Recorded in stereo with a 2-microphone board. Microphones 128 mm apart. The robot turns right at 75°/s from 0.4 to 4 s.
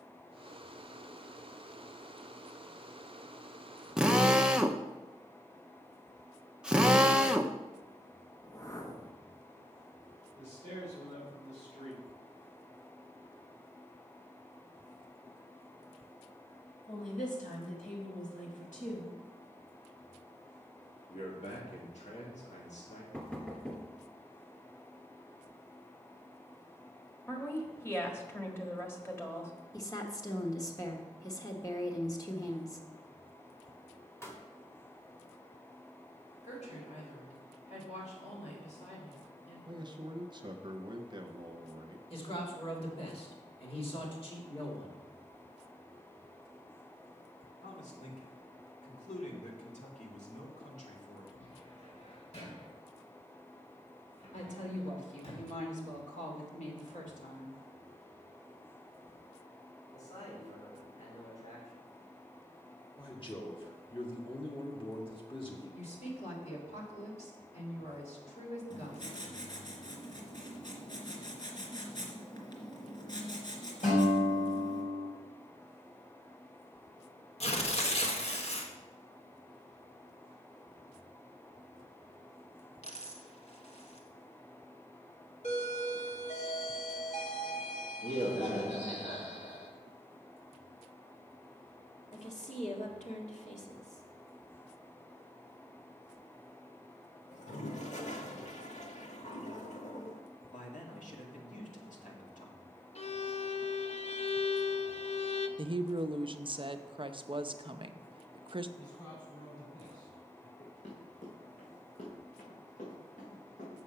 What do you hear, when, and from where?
4.0 s a drill: 5° right (ahead or behind), 0.5 m
8.4 s a whoosh: 25° left (ahead or behind), 1.1 m
10.3 s a man speaking: 65° left (ahead or behind), 4.5 m
16.9 s a woman speaking: 85° left, 4 m
21.1 s a man speaking: 65° left (ahead or behind), 1.8 m
23.1 s knocking: 10° left (ahead or behind), 1.9 m
27.3 s a woman speaking: 20° left (ahead or behind), 1.5 m
29.7 s a woman speaking: 25° left (ahead or behind), 1.4 m
34.2 s a pop: 20° left (ahead or behind), 1.3 m
36.4 s a woman speaking: 65° left (ahead or behind), 4 m
39.7 s a man speaking: 35° right (ahead or behind), 0.9 m
42.1 s a man speaking: 45° left (ahead or behind), 2.5 m
47.6 s a man speaking: 65° left (ahead or behind), 2 m
51.4 s a cupboard door: 55° left (ahead or behind), 4 m
54.3 s a woman speaking: 75° left (ahead or behind), 2.5 m
59.9 s a man speaking: 65° left (ahead or behind), 5 m
63.0 s a man speaking: 45° left (ahead or behind), 2 m
65.7 s a woman speaking: 65° left (ahead or behind), 2.5 m
68.7 s writing: 40° left (ahead or behind), 3 m
73.8 s a guitar: 80° left, 4.5 m
77.4 s tearing paper: 55° left (ahead or behind), 1.4 m
82.8 s a dropped coin: 60° left (ahead or behind), 1.4 m
85.4 s a doorbell: 65° left (ahead or behind), 1.9 m
92.1 s a woman speaking: 65° left (ahead or behind), 1.9 m
97.3 s a toilet flushing: 65° left (ahead or behind), 1.1 m
100.5 s a man speaking: 75° left (ahead or behind), 2 m
103.0 s a violin: 60° left (ahead or behind), 0.6 m
105.6 s a woman speaking: 40° right (ahead or behind), 0.5 m
108.8 s a man speaking: 35° left (ahead or behind), 5.5 m
110.6 s running footsteps: 75° left (ahead or behind), 3.5 m; by 113.9 s 80° left, 5.5 m